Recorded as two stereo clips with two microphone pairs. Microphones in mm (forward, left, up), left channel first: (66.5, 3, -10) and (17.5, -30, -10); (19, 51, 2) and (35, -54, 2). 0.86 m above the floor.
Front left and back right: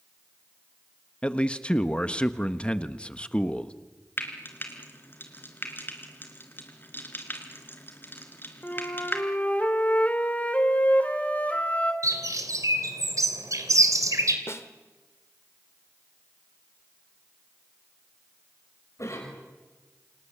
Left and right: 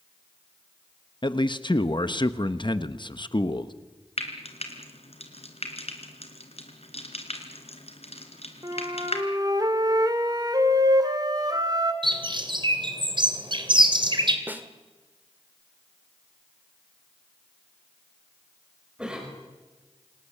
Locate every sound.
1.2 s a man speaking: 95° left, 1.3 m
4.2 s frying: 85° left, 3.5 m
8.6 s a flute: 30° right, 2.5 m
12.0 s a bird: 120° right, 2.5 m
14.5 s a snare drum: 10° right, 2 m
19.0 s a cough: straight ahead, 5 m